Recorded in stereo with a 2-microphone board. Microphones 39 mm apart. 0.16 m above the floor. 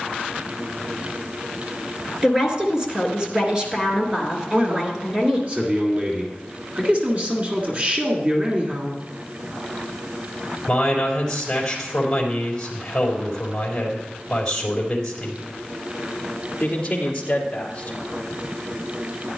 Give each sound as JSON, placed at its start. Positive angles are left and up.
{"t": 2.2, "sound": "a woman speaking", "side_deg": -20, "distance_m": 2.5}
{"t": 4.5, "sound": "a man speaking", "side_deg": -40, "distance_m": 2.0}
{"t": 10.7, "sound": "a man speaking", "side_deg": 15, "distance_m": 4.0}
{"t": 16.6, "sound": "a man speaking", "side_deg": 25, "distance_m": 3.0}